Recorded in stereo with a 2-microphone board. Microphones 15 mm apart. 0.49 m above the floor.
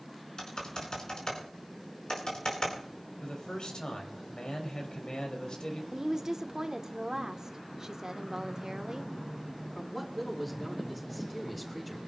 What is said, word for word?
For the first time, man had command of a steady... He was disappointed to the last, she said involuntarily. From what little was known of this mysterious creature,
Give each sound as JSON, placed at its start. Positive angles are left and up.
{"t": 0.4, "sound": "typing on a keyboard", "side_deg": 50, "distance_m": 4.5}
{"t": 3.2, "sound": "a man speaking", "side_deg": 70, "distance_m": 3.5}
{"t": 5.9, "sound": "a woman speaking", "side_deg": -40, "distance_m": 0.9}
{"t": 9.8, "sound": "a man speaking", "side_deg": 5, "distance_m": 4.5}